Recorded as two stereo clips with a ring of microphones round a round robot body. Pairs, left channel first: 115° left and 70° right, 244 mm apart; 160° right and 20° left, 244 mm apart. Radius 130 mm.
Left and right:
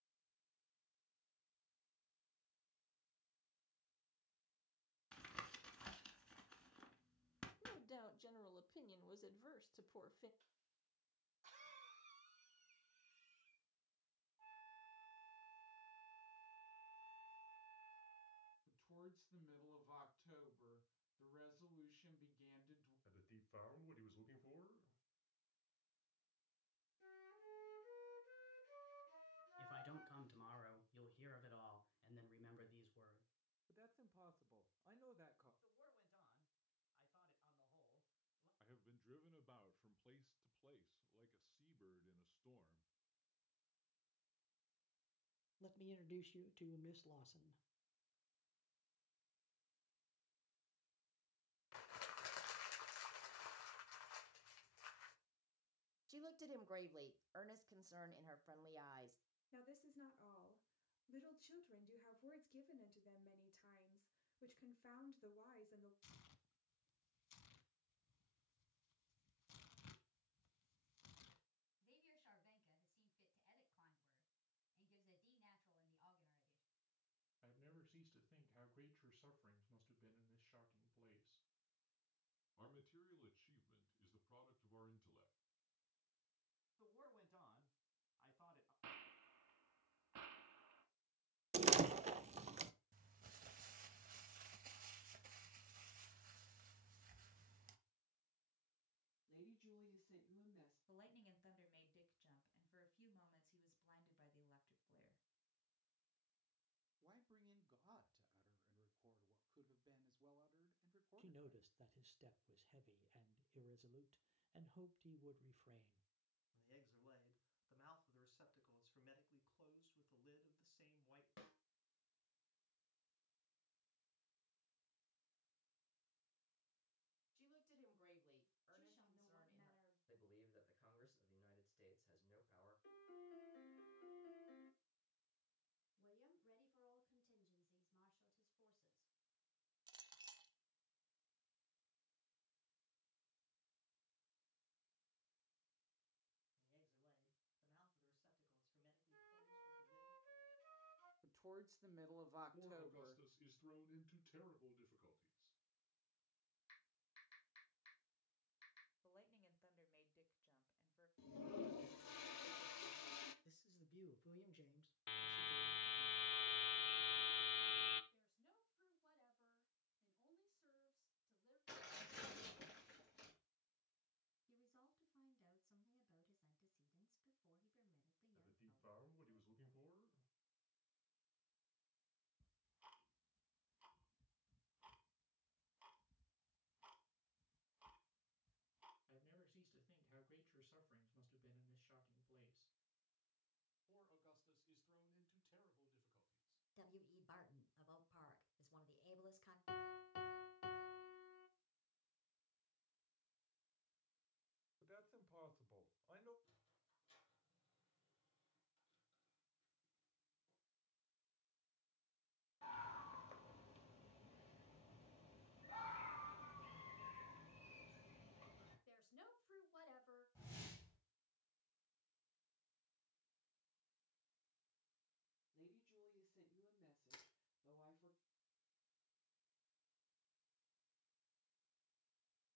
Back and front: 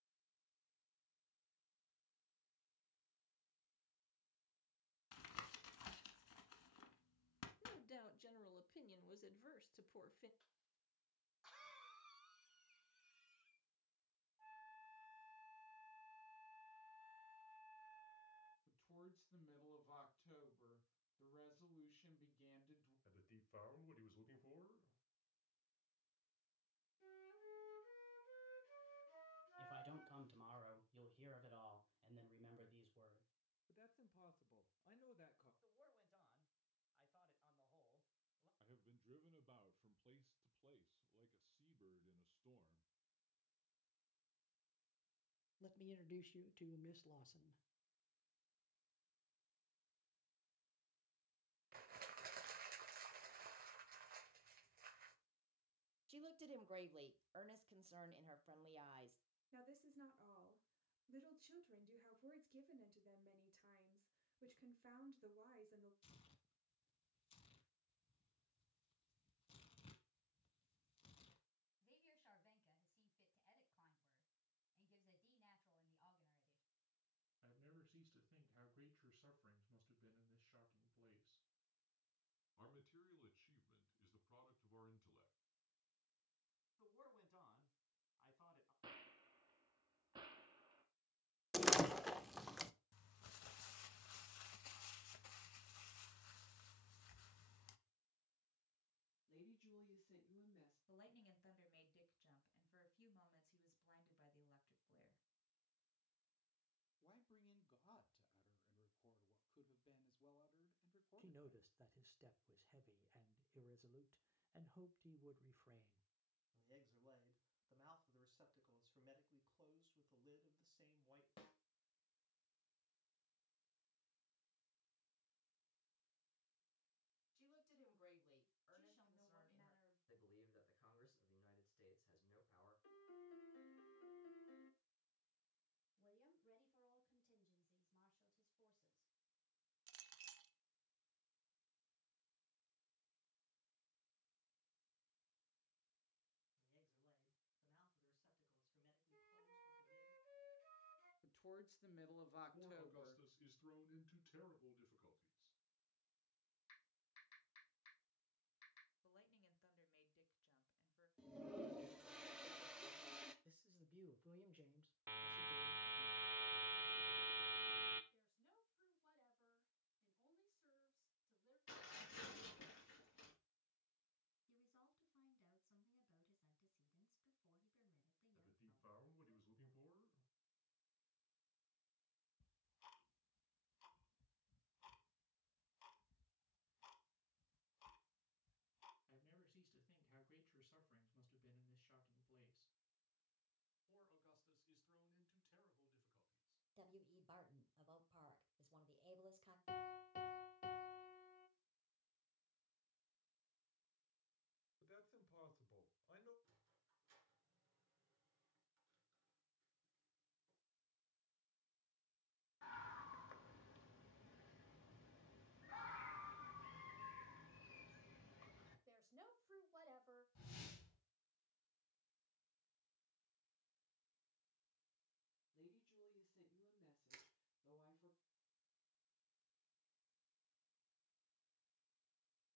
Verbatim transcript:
No doubt general opinion was adverse to poor Finn. Towards the middle of October, the Resolution began to... Had the thief found what he was looking for? If I don't come tomorrow, you'll hear of it all, and then remember these words. But that's impossible. I know that co- The war went on. I thought it on the whole. I have been driven about from place to place, like a seabird in a storm. Let me introduce you to Miss Lawson. She looked at him gravely, earnest concern in her friendly eyes. Now this is not all. Little children do have words given unto them many times, which confound the wise and the... Xavier Charvenka has seen fit to edit Klein's and gives a D natural in the Augener edition. I've never ceased to think how great your sufferings must have been in this shocking place. Our material achievement is the product of our intellect. The war went on. I thought it... Lady Julia sent you a message. The lightning and thunder made Dick jump, and for a few moments he was blinded by the electric glare. Why bring in God to utter and record what could have been as well uttered and recorded? She noticed that his step was heavy and irresolute, and hoped he would refrain. When the eggs are laid, the mouth of the receptacle is hermetically closed with the lid of the same white... She looked at him gravely, earnest concern in her... They believe that the Congress of the United States has no power... William, ready for all contingencies, marshals his forces. The eggs are laid. The mouth of the receptacle is hermetically closed with the lid... Towards the middle of October... Poor Augustus is thrown into terrible difficulties. The lightning and thunder made Dick jump, and for... This is the view of William James. There's no proof whatever, and only serves to live... He resolved to find out something about his antecedents before he permitted the young... Had the thief found what he was looking for? I've never ceased to think how great your sufferings must have been in this shocking place. Poor Augustus is thrown into terrible difficulties. W E Barton of Oak Park is one of the ablest con... But that's impossible. I know... There's no fruit whatever. Lady Julia sent you a message, though I forgot.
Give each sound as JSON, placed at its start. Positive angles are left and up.
{"t": 5.1, "sound": "tapping", "azimuth_deg": -160, "distance_m": 1.1}
{"t": 7.6, "sound": "a woman speaking", "azimuth_deg": 180, "distance_m": 0.9}
{"t": 10.4, "sound": "a cough", "azimuth_deg": -60, "distance_m": 0.8}
{"t": 14.4, "sound": "a flute", "azimuth_deg": -65, "distance_m": 0.9}
{"t": 18.7, "sound": "a woman speaking", "azimuth_deg": 135, "distance_m": 3.5}
{"t": 23.1, "sound": "a man speaking", "azimuth_deg": 150, "distance_m": 2.0}
{"t": 27.0, "sound": "a flute", "azimuth_deg": 160, "distance_m": 5.5}
{"t": 29.6, "sound": "a man speaking", "azimuth_deg": 85, "distance_m": 2.0}
{"t": 33.7, "sound": "a man speaking", "azimuth_deg": -140, "distance_m": 0.9}
{"t": 35.6, "sound": "a man speaking", "azimuth_deg": 110, "distance_m": 2.5}
{"t": 38.6, "sound": "a man speaking", "azimuth_deg": 15, "distance_m": 0.8}
{"t": 45.6, "sound": "a man speaking", "azimuth_deg": 160, "distance_m": 1.0}
{"t": 51.7, "sound": "crushing", "azimuth_deg": 80, "distance_m": 0.5}
{"t": 56.1, "sound": "a woman speaking", "azimuth_deg": -10, "distance_m": 0.8}
{"t": 59.5, "sound": "a woman speaking", "azimuth_deg": 65, "distance_m": 1.4}
{"t": 66.0, "sound": "tearing paper", "azimuth_deg": 135, "distance_m": 0.5}
{"t": 71.8, "sound": "a woman speaking", "azimuth_deg": 125, "distance_m": 4.0}
{"t": 77.4, "sound": "a man speaking", "azimuth_deg": 25, "distance_m": 3.0}
{"t": 82.6, "sound": "a man speaking", "azimuth_deg": -175, "distance_m": 6.0}
{"t": 86.8, "sound": "a man speaking", "azimuth_deg": -170, "distance_m": 3.5}
{"t": 88.8, "sound": "a gunshot", "azimuth_deg": -50, "distance_m": 0.9}
{"t": 91.5, "sound": "a door slam", "azimuth_deg": -65, "distance_m": 0.6}
{"t": 92.9, "sound": "crumpling", "azimuth_deg": -125, "distance_m": 0.6}
{"t": 99.3, "sound": "a woman speaking", "azimuth_deg": 155, "distance_m": 5.5}
{"t": 100.9, "sound": "a woman speaking", "azimuth_deg": 155, "distance_m": 3.0}
{"t": 107.0, "sound": "a man speaking", "azimuth_deg": -115, "distance_m": 1.3}
{"t": 111.2, "sound": "a man speaking", "azimuth_deg": -45, "distance_m": 0.8}
{"t": 116.5, "sound": "a man speaking", "azimuth_deg": 95, "distance_m": 2.5}
{"t": 121.4, "sound": "a snare drum", "azimuth_deg": 140, "distance_m": 2.5}
{"t": 127.3, "sound": "a woman speaking", "azimuth_deg": 175, "distance_m": 5.0}
{"t": 128.7, "sound": "a woman speaking", "azimuth_deg": 160, "distance_m": 3.5}
{"t": 130.1, "sound": "a man speaking", "azimuth_deg": 180, "distance_m": 5.5}
{"t": 132.8, "sound": "a piano", "azimuth_deg": 165, "distance_m": 0.9}
{"t": 136.0, "sound": "a woman speaking", "azimuth_deg": 145, "distance_m": 3.5}
{"t": 139.9, "sound": "a clink", "azimuth_deg": 5, "distance_m": 0.6}
{"t": 146.6, "sound": "a man speaking", "azimuth_deg": 160, "distance_m": 7.5}
{"t": 149.1, "sound": "a flute", "azimuth_deg": -35, "distance_m": 1.2}
{"t": 151.2, "sound": "a woman speaking", "azimuth_deg": -140, "distance_m": 1.1}
{"t": 152.5, "sound": "a man speaking", "azimuth_deg": 170, "distance_m": 5.5}
{"t": 156.7, "sound": "typing on a keyboard", "azimuth_deg": 180, "distance_m": 6.5}
{"t": 159.0, "sound": "a woman speaking", "azimuth_deg": -170, "distance_m": 1.5}
{"t": 161.2, "sound": "a toilet flushing", "azimuth_deg": 110, "distance_m": 0.8}
{"t": 163.4, "sound": "a man speaking", "azimuth_deg": 105, "distance_m": 1.4}
{"t": 165.1, "sound": "a buzzer", "azimuth_deg": 100, "distance_m": 0.7}
{"t": 168.1, "sound": "a woman speaking", "azimuth_deg": -175, "distance_m": 4.5}
{"t": 171.7, "sound": "tearing paper", "azimuth_deg": 160, "distance_m": 6.0}
{"t": 174.5, "sound": "a woman speaking", "azimuth_deg": -175, "distance_m": 5.0}
{"t": 178.3, "sound": "a man speaking", "azimuth_deg": 175, "distance_m": 5.0}
{"t": 182.4, "sound": "ticking", "azimuth_deg": -150, "distance_m": 0.7}
{"t": 189.1, "sound": "a man speaking", "azimuth_deg": 150, "distance_m": 4.5}
{"t": 193.9, "sound": "a man speaking", "azimuth_deg": 180, "distance_m": 3.0}
{"t": 196.8, "sound": "a woman speaking", "azimuth_deg": 90, "distance_m": 1.7}
{"t": 199.7, "sound": "a piano", "azimuth_deg": 145, "distance_m": 0.8}
{"t": 204.8, "sound": "a man speaking", "azimuth_deg": -150, "distance_m": 2.0}
{"t": 206.4, "sound": "a sliding door", "azimuth_deg": 45, "distance_m": 2.5}
{"t": 212.6, "sound": "a scream", "azimuth_deg": 175, "distance_m": 2.5}
{"t": 218.9, "sound": "a woman speaking", "azimuth_deg": 100, "distance_m": 2.0}
{"t": 220.3, "sound": "a whoosh", "azimuth_deg": -170, "distance_m": 3.0}
{"t": 225.5, "sound": "a woman speaking", "azimuth_deg": 165, "distance_m": 5.0}
{"t": 227.1, "sound": "crushing", "azimuth_deg": 50, "distance_m": 1.1}